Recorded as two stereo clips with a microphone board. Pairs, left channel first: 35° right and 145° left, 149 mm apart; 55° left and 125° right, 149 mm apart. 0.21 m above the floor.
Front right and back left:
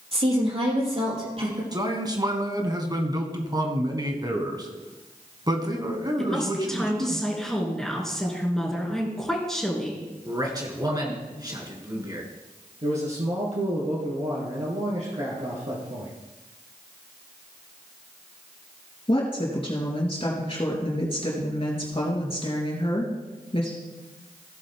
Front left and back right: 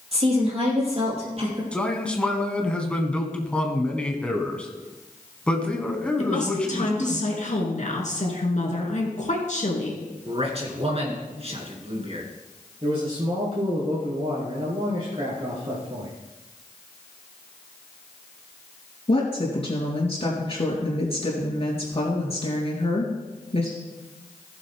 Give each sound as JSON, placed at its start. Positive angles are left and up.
{"t": 0.1, "sound": "a woman speaking", "azimuth_deg": -170, "distance_m": 4.5}
{"t": 1.7, "sound": "a man speaking", "azimuth_deg": 130, "distance_m": 1.4}
{"t": 6.2, "sound": "a woman speaking", "azimuth_deg": 50, "distance_m": 2.5}
{"t": 10.3, "sound": "a man speaking", "azimuth_deg": -160, "distance_m": 2.5}
{"t": 12.8, "sound": "a man speaking", "azimuth_deg": -175, "distance_m": 3.0}
{"t": 19.1, "sound": "a woman speaking", "azimuth_deg": 10, "distance_m": 3.5}